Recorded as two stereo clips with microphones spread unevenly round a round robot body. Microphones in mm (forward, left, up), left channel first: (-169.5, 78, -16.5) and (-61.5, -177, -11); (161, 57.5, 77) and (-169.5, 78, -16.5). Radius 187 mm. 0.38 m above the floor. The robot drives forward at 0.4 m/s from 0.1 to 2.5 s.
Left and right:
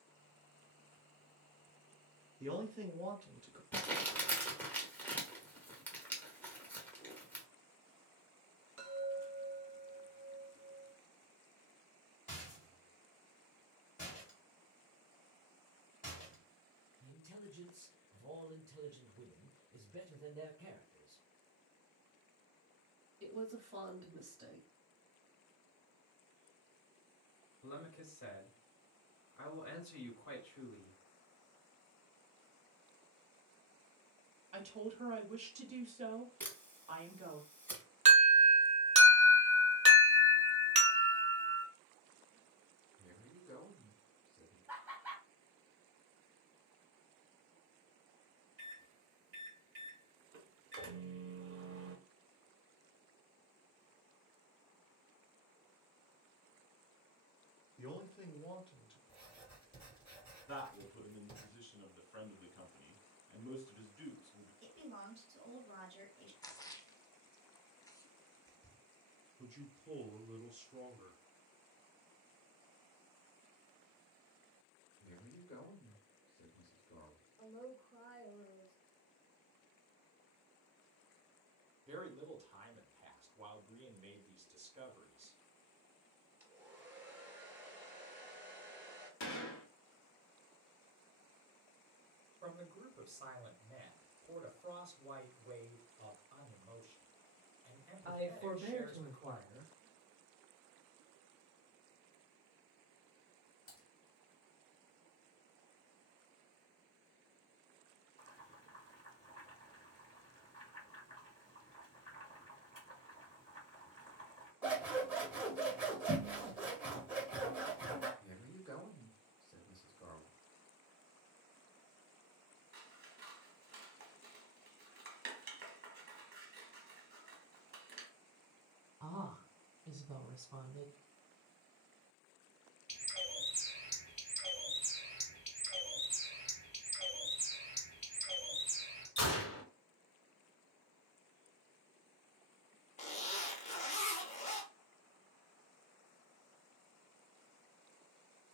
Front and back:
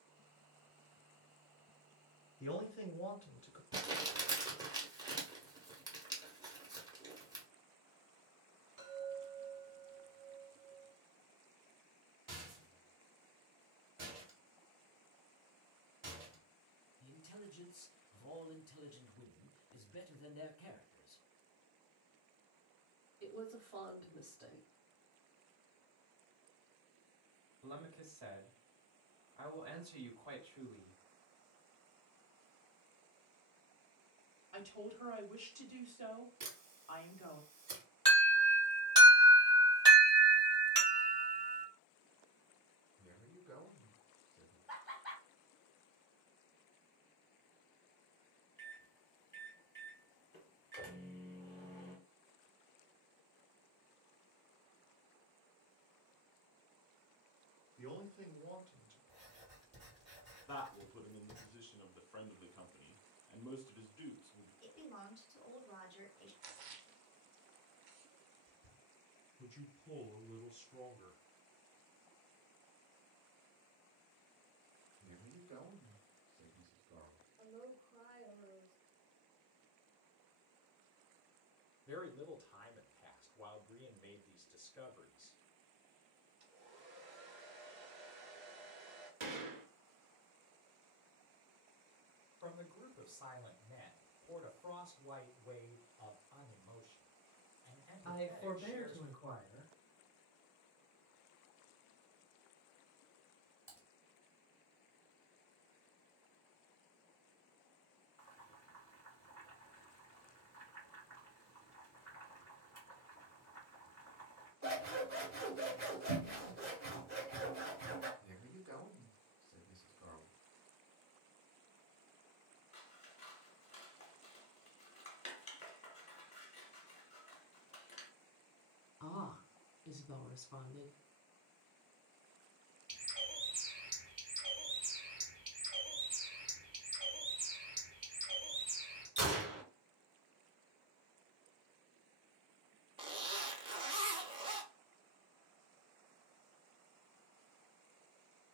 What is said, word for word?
The only thing wanting to go... The intelligence of all intelligent women is better than their characters. It was a fond mistake. Telemachus said, I will answer you quite truly. I told her I wished to do so. I am go. Where are you going? Said he. The only thing wanting to... That will put him in the position of the friend of the company, and most of his dues will be... It belonged to old Roger H. Would you pull a little stronger? Where are you going? Said Missus Garland. A low cry arose. Very little time had passed while Brian made these discoveries. From the group of silent men poured a frost-white wave of unemotion. An I forbear to inquire. Where are you going? Said Missus Garland. Ah, Isabel responded.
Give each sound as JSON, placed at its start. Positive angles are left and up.
{"t": 2.4, "sound": "a man speaking", "azimuth_deg": -75, "distance_m": 0.8}
{"t": 3.7, "sound": "crumpling", "azimuth_deg": -170, "distance_m": 0.8}
{"t": 8.8, "sound": "a chime", "azimuth_deg": -115, "distance_m": 1.1}
{"t": 12.3, "sound": "a rattle", "azimuth_deg": 165, "distance_m": 1.7}
{"t": 17.0, "sound": "a man speaking", "azimuth_deg": 0, "distance_m": 0.8}
{"t": 23.2, "sound": "a woman speaking", "azimuth_deg": -130, "distance_m": 1.5}
{"t": 27.6, "sound": "a man speaking", "azimuth_deg": 135, "distance_m": 1.1}
{"t": 34.5, "sound": "a woman speaking", "azimuth_deg": -130, "distance_m": 1.3}
{"t": 36.4, "sound": "a camera shutter", "azimuth_deg": -165, "distance_m": 1.1}
{"t": 38.0, "sound": "an alarm", "azimuth_deg": -125, "distance_m": 1.4}
{"t": 43.0, "sound": "a man speaking", "azimuth_deg": -115, "distance_m": 1.2}
{"t": 44.7, "sound": "laughter", "azimuth_deg": -145, "distance_m": 1.5}
{"t": 48.6, "sound": "a microwave", "azimuth_deg": -100, "distance_m": 0.9}
{"t": 57.8, "sound": "a man speaking", "azimuth_deg": 180, "distance_m": 1.4}
{"t": 59.1, "sound": "writing", "azimuth_deg": 175, "distance_m": 1.7}
{"t": 60.5, "sound": "a man speaking", "azimuth_deg": 125, "distance_m": 1.3}
{"t": 64.6, "sound": "a woman speaking", "azimuth_deg": -120, "distance_m": 1.6}
{"t": 66.4, "sound": "a splash", "azimuth_deg": -165, "distance_m": 0.6}
{"t": 69.4, "sound": "a man speaking", "azimuth_deg": -90, "distance_m": 1.2}
{"t": 75.0, "sound": "a man speaking", "azimuth_deg": 150, "distance_m": 1.0}
{"t": 77.4, "sound": "a woman speaking", "azimuth_deg": 170, "distance_m": 1.0}
{"t": 81.9, "sound": "a man speaking", "azimuth_deg": -110, "distance_m": 0.9}
{"t": 86.4, "sound": "a hair dryer", "azimuth_deg": -150, "distance_m": 1.4}
{"t": 89.2, "sound": "a gunshot", "azimuth_deg": 140, "distance_m": 1.0}
{"t": 92.4, "sound": "a man speaking", "azimuth_deg": -130, "distance_m": 1.9}
{"t": 98.0, "sound": "a man speaking", "azimuth_deg": -110, "distance_m": 1.4}
{"t": 103.7, "sound": "typing on a keyboard", "azimuth_deg": 130, "distance_m": 1.1}
{"t": 108.2, "sound": "boiling", "azimuth_deg": 175, "distance_m": 2.0}
{"t": 114.6, "sound": "scissors", "azimuth_deg": -150, "distance_m": 1.4}
{"t": 118.2, "sound": "a man speaking", "azimuth_deg": -175, "distance_m": 1.4}
{"t": 122.7, "sound": "scissors", "azimuth_deg": -85, "distance_m": 0.7}
{"t": 129.0, "sound": "a woman speaking", "azimuth_deg": 5, "distance_m": 1.0}
{"t": 132.9, "sound": "a bird", "azimuth_deg": 175, "distance_m": 1.8}
{"t": 139.2, "sound": "a gunshot", "azimuth_deg": 130, "distance_m": 1.5}
{"t": 143.0, "sound": "a zipper", "azimuth_deg": 155, "distance_m": 0.6}